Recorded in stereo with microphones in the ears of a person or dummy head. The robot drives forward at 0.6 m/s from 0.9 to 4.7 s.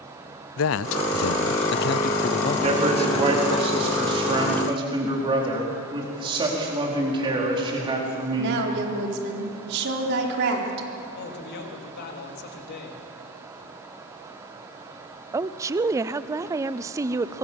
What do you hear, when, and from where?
0.6 s a man speaking: 75° left (ahead or behind), 0.7 m; by 3.6 s 25° left (ahead or behind), 1.6 m
2.6 s a man speaking: 40° right (ahead or behind), 3.5 m; by 8.6 s 25° right (ahead or behind), 4.5 m
8.4 s a woman speaking: 65° right (ahead or behind), 4 m
11.2 s a man speaking: 60° left (ahead or behind), 3 m
15.3 s a woman speaking: 20° right (ahead or behind), 0.5 m